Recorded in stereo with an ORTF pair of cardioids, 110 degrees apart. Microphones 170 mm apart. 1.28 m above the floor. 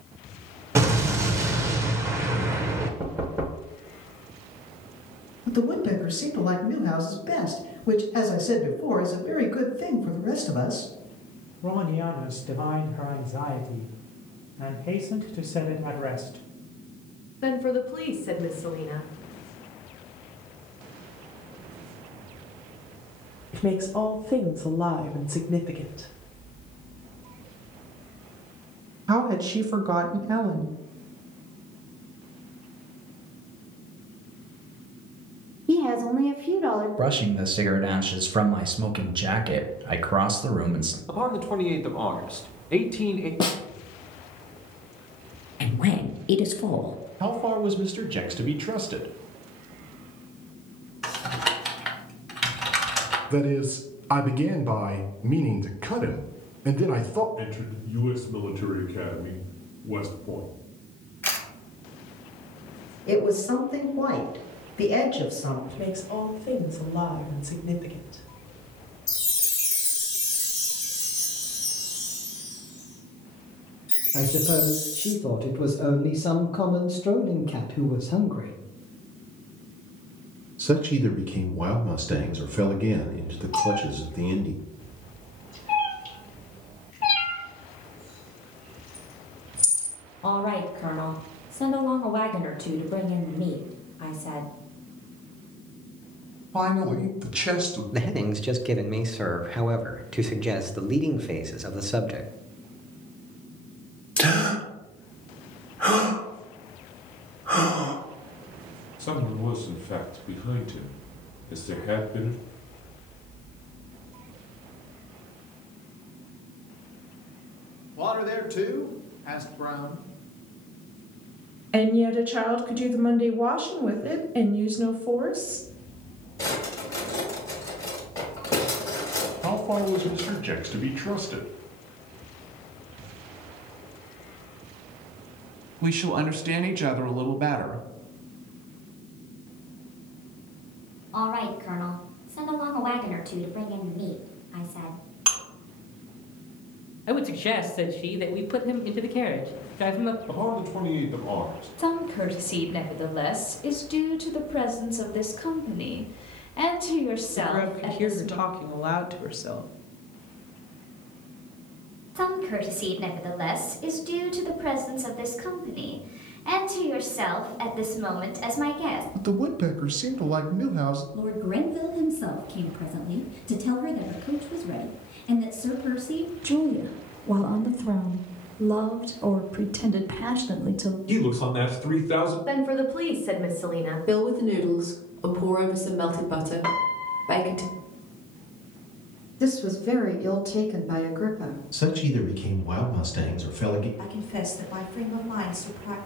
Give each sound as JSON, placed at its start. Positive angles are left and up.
{"t": 0.8, "sound": "an explosion", "azimuth_deg": -15, "distance_m": 0.6}
{"t": 3.0, "sound": "knocking", "azimuth_deg": -15, "distance_m": 0.9}
{"t": 5.5, "sound": "a man speaking", "azimuth_deg": 50, "distance_m": 1.7}
{"t": 11.6, "sound": "a man speaking", "azimuth_deg": 40, "distance_m": 0.7}
{"t": 17.4, "sound": "a woman speaking", "azimuth_deg": 60, "distance_m": 0.7}
{"t": 23.5, "sound": "a woman speaking", "azimuth_deg": 10, "distance_m": 0.5}
{"t": 29.1, "sound": "a woman speaking", "azimuth_deg": -20, "distance_m": 0.8}
{"t": 35.7, "sound": "a woman speaking", "azimuth_deg": -10, "distance_m": 0.5}
{"t": 37.0, "sound": "a man speaking", "azimuth_deg": -30, "distance_m": 0.7}
{"t": 41.1, "sound": "a man speaking", "azimuth_deg": 5, "distance_m": 0.8}
{"t": 43.4, "sound": "a snare drum", "azimuth_deg": 30, "distance_m": 0.7}
{"t": 45.6, "sound": "a woman speaking", "azimuth_deg": 55, "distance_m": 0.6}
{"t": 47.2, "sound": "a man speaking", "azimuth_deg": -30, "distance_m": 0.7}
{"t": 51.0, "sound": "typing on a keyboard", "azimuth_deg": 0, "distance_m": 0.8}
{"t": 53.3, "sound": "a man speaking", "azimuth_deg": -10, "distance_m": 0.6}
{"t": 57.4, "sound": "a man speaking", "azimuth_deg": 30, "distance_m": 0.9}
{"t": 61.2, "sound": "a camera shutter", "azimuth_deg": 15, "distance_m": 0.8}
{"t": 63.1, "sound": "a woman speaking", "azimuth_deg": 50, "distance_m": 1.6}
{"t": 65.7, "sound": "a woman speaking", "azimuth_deg": 45, "distance_m": 1.6}
{"t": 69.1, "sound": "a chime", "azimuth_deg": 45, "distance_m": 1.4}
{"t": 74.1, "sound": "a man speaking", "azimuth_deg": 25, "distance_m": 0.6}
{"t": 80.6, "sound": "a man speaking", "azimuth_deg": -10, "distance_m": 0.7}
{"t": 83.5, "sound": "a cat meowing", "azimuth_deg": 50, "distance_m": 1.7}
{"t": 90.2, "sound": "a woman speaking", "azimuth_deg": 35, "distance_m": 0.9}
{"t": 96.5, "sound": "a man speaking", "azimuth_deg": -5, "distance_m": 1.1}
{"t": 97.9, "sound": "a man speaking", "azimuth_deg": -5, "distance_m": 0.6}
{"t": 104.2, "sound": "a gasp", "azimuth_deg": 10, "distance_m": 1.3}
{"t": 109.0, "sound": "a man speaking", "azimuth_deg": 45, "distance_m": 0.8}
{"t": 118.0, "sound": "a man speaking", "azimuth_deg": 65, "distance_m": 0.9}
{"t": 121.7, "sound": "a woman speaking", "azimuth_deg": -10, "distance_m": 1.0}
{"t": 126.4, "sound": "a drawer", "azimuth_deg": 20, "distance_m": 1.4}
{"t": 129.4, "sound": "a man speaking", "azimuth_deg": -10, "distance_m": 1.0}
{"t": 135.8, "sound": "a woman speaking", "azimuth_deg": -60, "distance_m": 0.6}
{"t": 141.1, "sound": "a woman speaking", "azimuth_deg": 55, "distance_m": 1.6}
{"t": 145.3, "sound": "dishes clattering", "azimuth_deg": -5, "distance_m": 1.3}
{"t": 147.1, "sound": "a man speaking", "azimuth_deg": 60, "distance_m": 0.7}
{"t": 150.3, "sound": "a man speaking", "azimuth_deg": 40, "distance_m": 0.9}
{"t": 151.8, "sound": "a woman speaking", "azimuth_deg": 35, "distance_m": 1.0}
{"t": 157.4, "sound": "a woman speaking", "azimuth_deg": 65, "distance_m": 0.5}
{"t": 162.2, "sound": "a woman speaking", "azimuth_deg": -5, "distance_m": 1.3}
{"t": 169.2, "sound": "a man speaking", "azimuth_deg": -50, "distance_m": 0.6}
{"t": 171.1, "sound": "a woman speaking", "azimuth_deg": 50, "distance_m": 1.8}
{"t": 176.4, "sound": "a woman speaking", "azimuth_deg": -15, "distance_m": 0.7}
{"t": 181.1, "sound": "a man speaking", "azimuth_deg": 40, "distance_m": 1.4}
{"t": 182.5, "sound": "a woman speaking", "azimuth_deg": 10, "distance_m": 1.0}
{"t": 184.1, "sound": "a woman speaking", "azimuth_deg": 10, "distance_m": 1.2}
{"t": 186.6, "sound": "a piano", "azimuth_deg": -10, "distance_m": 1.0}
{"t": 189.4, "sound": "a woman speaking", "azimuth_deg": 15, "distance_m": 1.0}
{"t": 191.7, "sound": "a man speaking", "azimuth_deg": 55, "distance_m": 1.6}
{"t": 194.0, "sound": "a woman speaking", "azimuth_deg": 55, "distance_m": 1.6}